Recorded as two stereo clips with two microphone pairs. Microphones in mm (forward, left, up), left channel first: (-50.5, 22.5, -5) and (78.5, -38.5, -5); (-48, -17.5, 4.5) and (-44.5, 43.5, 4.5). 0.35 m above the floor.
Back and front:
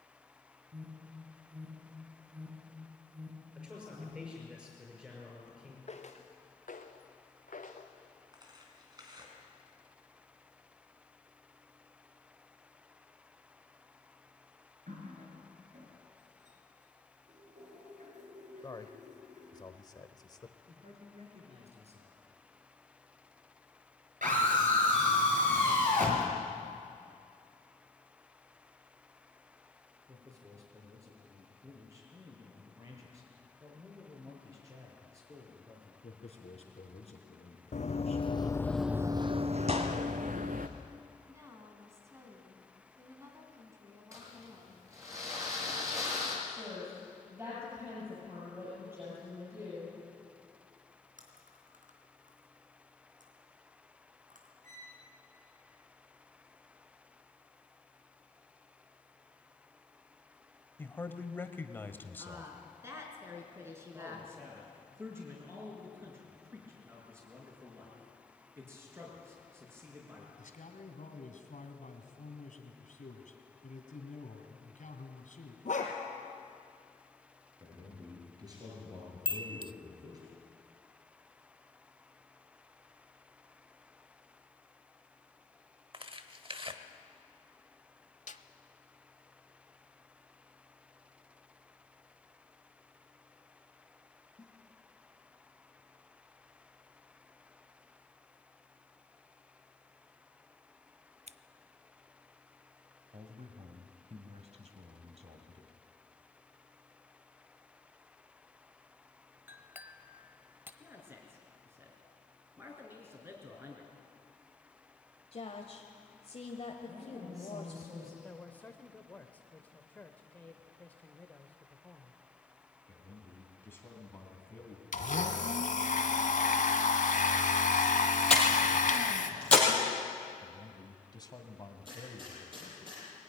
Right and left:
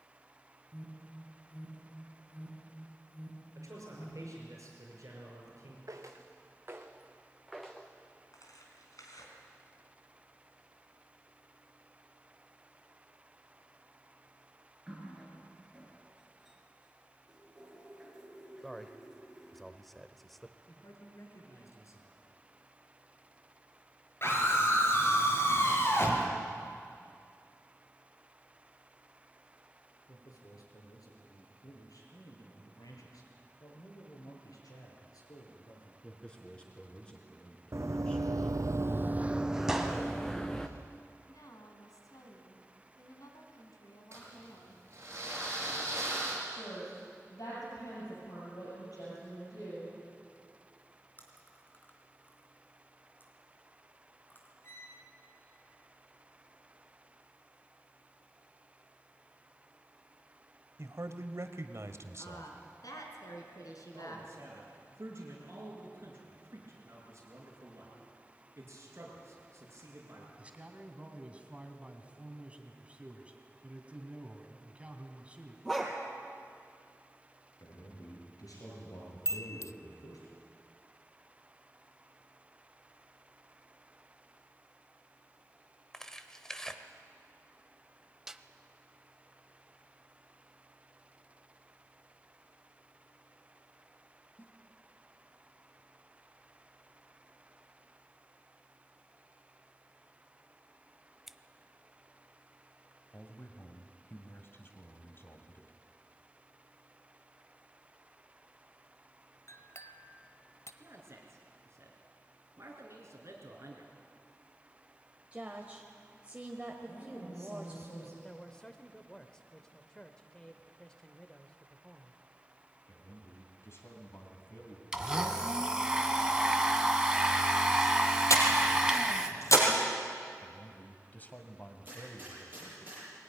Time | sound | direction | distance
0.7 | an alarm | 40° right | 5 m
3.5 | a man speaking | 60° left | 5.5 m
5.9 | footsteps | 115° left | 2.5 m
8.3 | tearing paper | 85° right | 4 m
14.9 | a running tap | 5° left | 4 m
18.6 | a man speaking | straight behind | 1.2 m
20.7 | a man speaking | 60° right | 4.5 m
24.2 | a scream | 45° right | 6.5 m
30.1 | a man speaking | 95° right | 6 m
36.0 | a man speaking | 165° right | 4 m
37.7 | running footsteps | 125° left | 1.2 m
39.7 | a gunshot | 10° left | 1.8 m
41.3 | a woman speaking | 95° right | 3.5 m
44.1 | crumpling | 45° left | 7 m
46.5 | a woman speaking | 100° right | 7.5 m
51.2 | chewing | 35° right | 3 m
54.6 | a violin | 45° right | 8.5 m
60.8 | a man speaking | 85° left | 1.4 m
62.2 | a woman speaking | 95° right | 4 m
63.9 | a man speaking | 45° left | 6 m
70.4 | a man speaking | 155° left | 2.5 m
75.7 | a dog barking | 175° right | 4.5 m
77.6 | a man speaking | 85° right | 6.5 m
79.2 | a chime | 75° right | 0.6 m
85.9 | tearing paper | 15° right | 1.2 m
88.3 | a snare drum | 165° left | 0.7 m
94.4 | a snare drum | 140° right | 4 m
101.3 | scissors | 5° left | 0.6 m
103.1 | a man speaking | 50° right | 2.0 m
109.5 | a clink | 95° right | 1.1 m
110.8 | a man speaking | 50° left | 4 m
115.3 | a woman speaking | 145° left | 1.4 m
116.9 | a woman speaking | 90° right | 9.5 m
118.2 | a man speaking | 150° right | 1.1 m
122.9 | a man speaking | 135° right | 3.5 m
124.9 | a blender | 165° left | 1.6 m
128.3 | breathing | 125° right | 4 m
130.4 | a man speaking | 150° right | 1.7 m
131.8 | a gunshot | 30° left | 8.5 m